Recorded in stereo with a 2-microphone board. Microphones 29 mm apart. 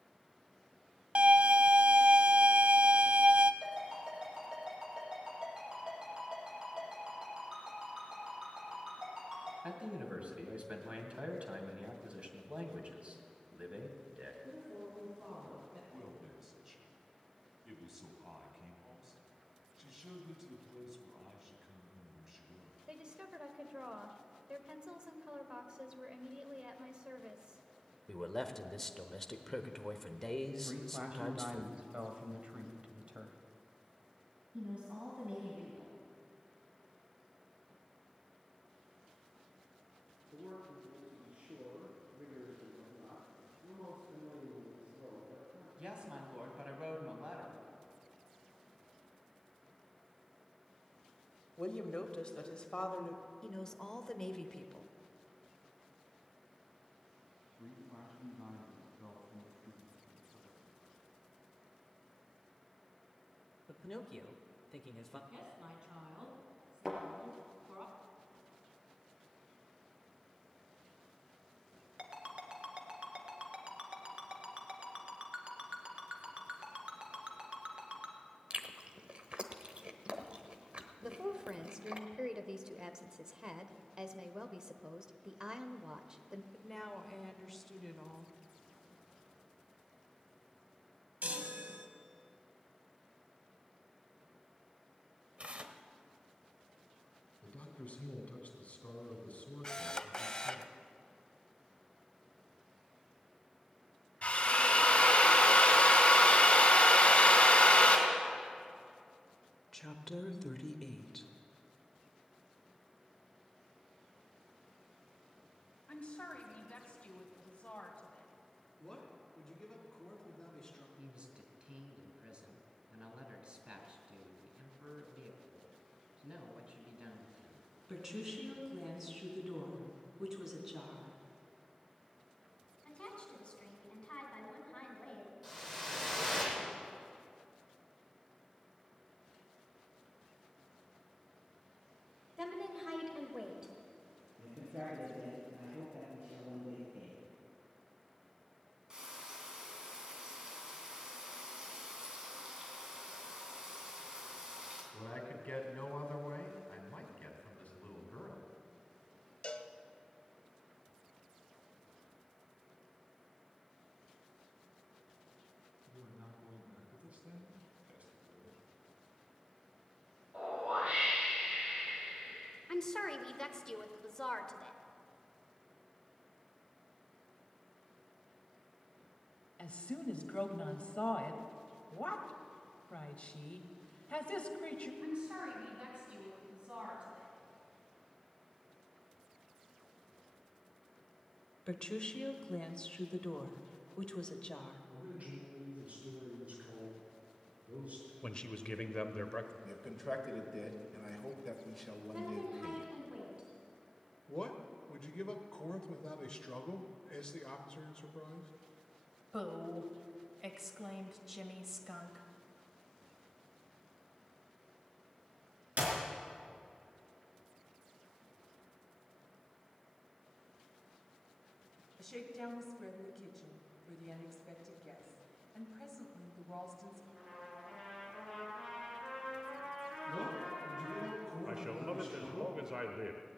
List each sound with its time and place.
1.1 s a violin: 55° right (ahead or behind), 0.7 m
3.6 s a ringtone: 30° right (ahead or behind), 7 m
9.6 s a man speaking: 50° right (ahead or behind), 2.5 m
14.4 s a woman speaking: 30° right (ahead or behind), 4 m
15.9 s a man speaking: 15° right (ahead or behind), 3 m
22.9 s a woman speaking: 35° right (ahead or behind), 1.3 m
28.1 s a man speaking: 10° left (ahead or behind), 0.9 m
30.6 s a man speaking: 50° right (ahead or behind), 1.7 m
34.5 s a woman speaking: 50° right (ahead or behind), 3 m
40.3 s a man speaking: 80° right, 4 m
45.8 s a woman speaking: 40° right (ahead or behind), 2.5 m
51.6 s a woman speaking: 35° left (ahead or behind), 1.4 m
53.4 s a woman speaking: 25° left (ahead or behind), 0.9 m
57.6 s a man speaking: 5° right (ahead or behind), 3.5 m
63.7 s a man speaking: 10° left (ahead or behind), 0.9 m
65.3 s a woman speaking: 35° right (ahead or behind), 3.5 m
66.8 s a thud: 20° right (ahead or behind), 3.5 m
72.0 s a ringtone: 40° right (ahead or behind), 1.8 m
78.5 s chewing: 45° right (ahead or behind), 0.9 m
81.0 s a woman speaking: 30° right (ahead or behind), 0.9 m
86.5 s a woman speaking: 5° left (ahead or behind), 1.1 m
91.2 s a chime: 65° right (ahead or behind), 1.0 m
95.4 s tearing paper: 50° right (ahead or behind), 0.8 m
97.4 s a man speaking: 70° left (ahead or behind), 2.5 m
99.6 s a camera shutter: 30° left (ahead or behind), 0.7 m
104.2 s a drill: 55° left (ahead or behind), 3 m
109.7 s a woman speaking: 10° left (ahead or behind), 1.1 m
115.9 s a woman speaking: 60° left (ahead or behind), 2 m
118.8 s a man speaking: 20° left (ahead or behind), 4.5 m
121.0 s a man speaking: 40° right (ahead or behind), 3 m
127.9 s a woman speaking: 15° right (ahead or behind), 4 m
132.8 s a woman speaking: 45° left (ahead or behind), 3 m
135.4 s a whoosh: 10° right (ahead or behind), 7 m
142.4 s a woman speaking: 25° right (ahead or behind), 1.3 m
144.4 s a man speaking: 80° right, 6 m
148.9 s frying: 30° right (ahead or behind), 3.5 m
154.9 s a man speaking: 70° left (ahead or behind), 2.5 m
159.4 s a cowbell: 50° left (ahead or behind), 1.0 m
165.9 s a man speaking: 65° right (ahead or behind), 3.5 m
170.3 s a whoosh: 50° right (ahead or behind), 7.5 m
172.7 s a woman speaking: 25° left (ahead or behind), 1.0 m
179.6 s a woman speaking: 50° left (ahead or behind), 1.5 m
185.0 s a woman speaking: 50° right (ahead or behind), 3 m
191.7 s a woman speaking: 35° left (ahead or behind), 1.2 m
194.9 s a man speaking: 65° right (ahead or behind), 5 m
198.2 s a man speaking: 35° left (ahead or behind), 1.1 m
199.6 s a man speaking: centre (ahead or behind), 1.9 m
202.1 s a woman speaking: 40° right (ahead or behind), 2.5 m
204.3 s a man speaking: 30° left (ahead or behind), 1.0 m
209.3 s a woman speaking: 10° right (ahead or behind), 1.6 m
215.8 s a clap: 75° right (ahead or behind), 4 m
222.0 s a woman speaking: 5° left (ahead or behind), 2 m
227.1 s a trumpet: 15° right (ahead or behind), 5 m
230.1 s a man speaking: 30° right (ahead or behind), 6 m
231.4 s a man speaking: 25° right (ahead or behind), 0.9 m